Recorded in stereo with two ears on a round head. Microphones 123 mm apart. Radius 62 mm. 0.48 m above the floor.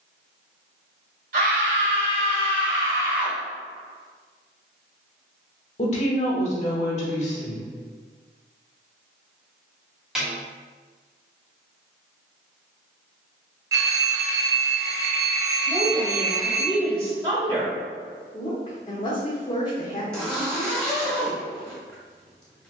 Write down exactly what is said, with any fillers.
Utina was nowhere to be seen. Wait a minute, I believe it is thunder. Look, and Leslie flourished a happy little green flag.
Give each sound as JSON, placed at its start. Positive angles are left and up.
{"t": 1.3, "sound": "a scream", "side_deg": -65, "distance_m": 1.8}
{"t": 5.8, "sound": "a woman speaking", "side_deg": 50, "distance_m": 1.0}
{"t": 10.2, "sound": "a snare drum", "side_deg": -5, "distance_m": 1.3}
{"t": 13.7, "sound": "a phone ringing", "side_deg": -25, "distance_m": 0.5}
{"t": 15.7, "sound": "a woman speaking", "side_deg": -25, "distance_m": 2.0}
{"t": 18.3, "sound": "a woman speaking", "side_deg": 30, "distance_m": 0.9}
{"t": 20.1, "sound": "a zipper", "side_deg": 5, "distance_m": 1.2}